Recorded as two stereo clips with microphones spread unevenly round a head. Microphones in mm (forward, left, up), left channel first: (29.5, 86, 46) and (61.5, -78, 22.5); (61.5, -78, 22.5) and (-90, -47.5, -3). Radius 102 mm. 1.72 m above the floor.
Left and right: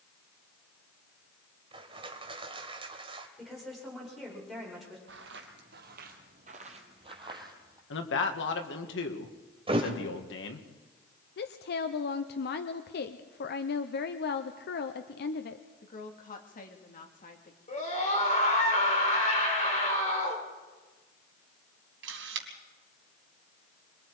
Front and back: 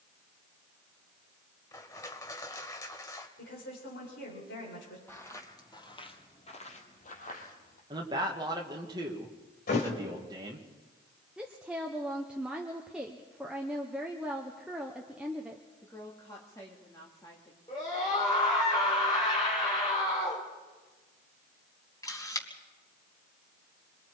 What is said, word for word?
Because there's someone here who very much would. And a bad lot of them too, said the old dame. This tail belonged to my little pig, for I know very well the curl at the end of it. The girl caught sight of him outside the...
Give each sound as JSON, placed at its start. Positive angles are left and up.
{"t": 1.7, "sound": "crushing", "azimuth_deg": -30, "distance_m": 1.7}
{"t": 3.4, "sound": "a woman speaking", "azimuth_deg": 10, "distance_m": 8.0}
{"t": 5.1, "sound": "footsteps", "azimuth_deg": -80, "distance_m": 3.0}
{"t": 7.9, "sound": "a man speaking", "azimuth_deg": 95, "distance_m": 2.0}
{"t": 9.7, "sound": "a thud", "azimuth_deg": -20, "distance_m": 3.5}
{"t": 11.4, "sound": "a woman speaking", "azimuth_deg": 80, "distance_m": 0.8}
{"t": 15.8, "sound": "a woman speaking", "azimuth_deg": 65, "distance_m": 3.0}
{"t": 17.7, "sound": "a scream", "azimuth_deg": 55, "distance_m": 6.0}
{"t": 22.0, "sound": "a camera shutter", "azimuth_deg": -75, "distance_m": 3.5}